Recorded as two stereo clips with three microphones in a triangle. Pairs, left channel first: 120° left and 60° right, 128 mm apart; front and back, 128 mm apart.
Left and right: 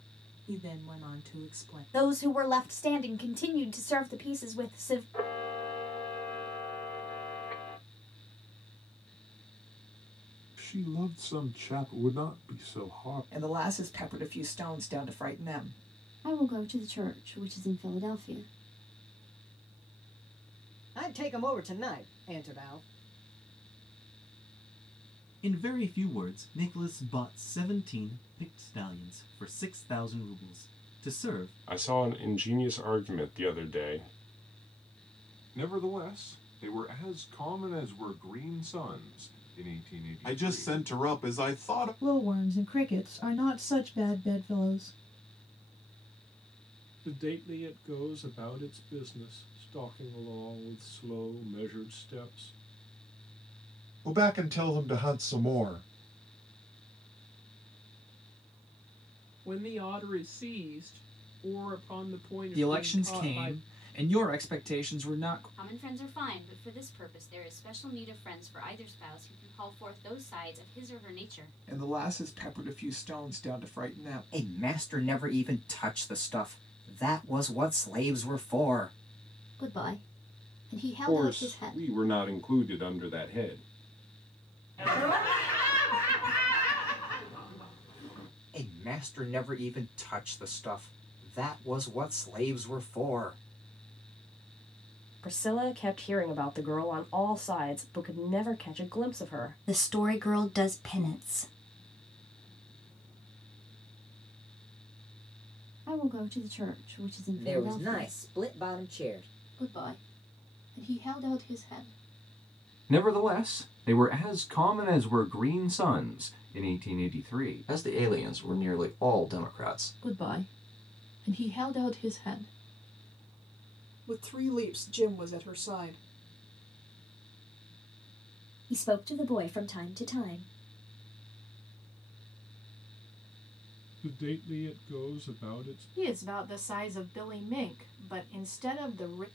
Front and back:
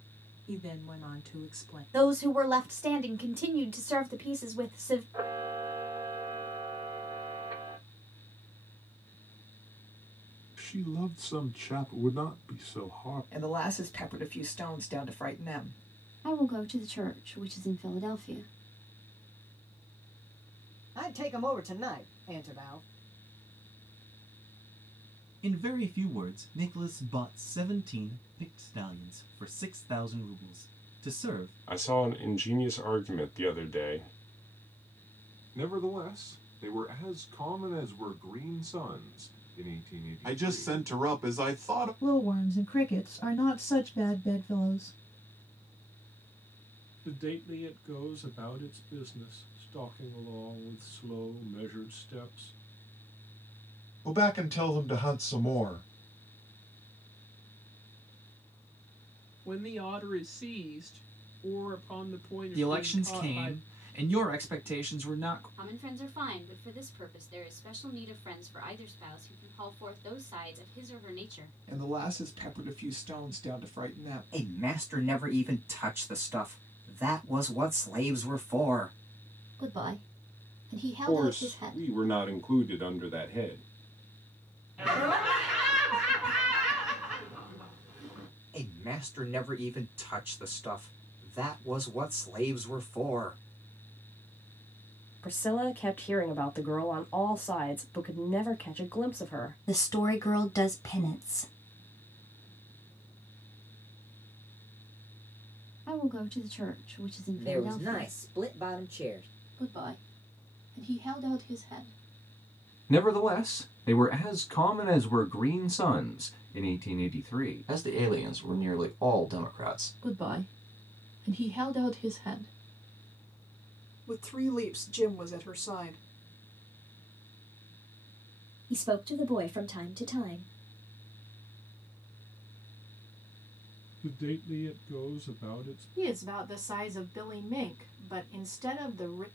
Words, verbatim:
He then went on to explain. Those who were left standing continued to serve the pieces with civ... She loved some chap who would not be so hard. And the lasses peppered a few stones down to frighten them. I will go to the church, which is in Philadelphia. I'd take him over tonight, answered Alf. In very few words, Nicholas bought seventeen picked stallions for six thousand rubles to serve. I saw an ingenious argument the other day. Nevertheless, they were as common as were green suns in eighteen eighty-three. I just sent her up as I thought. Glowworms and crickets are not such bad bedfellows. Sedately it goes about its business, stalking along with slow, measured steps. Go back and tell them to hunt some more. When the otter is seized, or upon the point of... The elections came, by... and your expectations were not... Common friends are fine, but for this purpose there is special need of friends for either spouse who can call forth those sides of his or her nature. And the lasses peppered a few stones down to frighten them. A master never even touched the stuff. That was what slaves were for. Goodbye. And he held out his head. Of course, we were not included under that head. A master never even touched the stuff. That was what slaves were for. Priscilla kept hearing about the girl on all sides, but could never catch a glimpse of her. The story girl does penance. I will go to the church, which is in Philadelphia. There was nice split-bottom chairs. Goodbye. And he held out his head. Nevertheless, they were as common as were green suns in eighteen eighty-three. As the aliens were nearly all Democrats. Goodbye. And he held out his head. With three leaps, Jim was at her side. He spoke to the boy from time to time. Sedately it goes about its... He is about the size of Billy Mink, but instead of the...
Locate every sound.
0.5 s a woman speaking: 80° right, 1.5 m
1.9 s a woman speaking: 150° left, 1.1 m
5.1 s a camera shutter: 160° right, 1.0 m
10.6 s a man speaking: 100° right, 1.2 m
13.3 s a woman speaking: 55° right, 1.1 m
16.2 s a woman speaking: 85° right, 1.1 m
20.9 s a man speaking: 160° right, 1.4 m
25.4 s a man speaking: 155° left, 1.7 m
31.7 s a man speaking: straight ahead, 1.1 m
35.5 s a man speaking: 140° right, 1.4 m
40.2 s a man speaking: 165° left, 1.0 m
42.0 s a woman speaking: 25° left, 1.6 m
47.0 s a man speaking: 165° right, 1.4 m
54.0 s a man speaking: 25° right, 1.1 m
59.5 s a woman speaking: 105° right, 1.0 m
62.5 s a man speaking: 165° right, 1.4 m
65.6 s a woman speaking: 150° right, 1.7 m
71.7 s a woman speaking: 145° right, 1.8 m
74.3 s a man speaking: 175° right, 1.6 m
79.6 s a woman speaking: 155° left, 1.6 m
81.1 s a man speaking: 175° left, 1.6 m
84.8 s laughter: 110° left, 1.5 m
88.5 s a man speaking: 135° right, 1.8 m
95.2 s a woman speaking: 45° left, 1.0 m
99.7 s a woman speaking: 35° left, 1.1 m
105.9 s a woman speaking: 75° right, 1.0 m
107.4 s a man speaking: 150° right, 1.6 m
109.6 s a woman speaking: 160° left, 1.5 m
112.9 s a man speaking: 10° left, 1.2 m
117.7 s a man speaking: 155° left, 1.6 m
120.0 s a woman speaking: 165° left, 1.2 m
124.1 s a woman speaking: 60° right, 1.3 m
128.7 s a woman speaking: 165° left, 1.3 m
134.0 s a man speaking: 45° left, 1.5 m
136.0 s a woman speaking: 140° right, 1.5 m